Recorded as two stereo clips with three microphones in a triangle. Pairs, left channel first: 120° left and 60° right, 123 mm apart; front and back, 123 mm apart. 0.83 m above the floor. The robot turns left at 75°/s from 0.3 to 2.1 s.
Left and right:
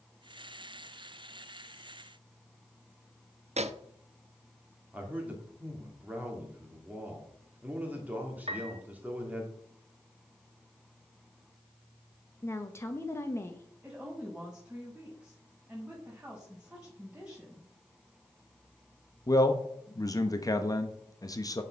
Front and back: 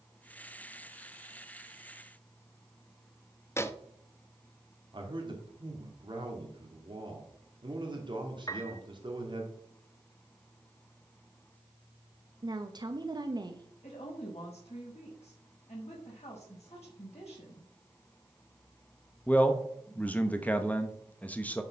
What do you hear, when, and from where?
3.6 s a microwave: 65° right, 0.5 m
4.9 s a man speaking: 135° right, 2 m
8.5 s a piano: 50° right, 0.8 m
12.4 s a woman speaking: 175° left, 0.9 m
13.8 s a woman speaking: 20° left, 4.5 m
19.3 s a man speaking: 75° left, 0.9 m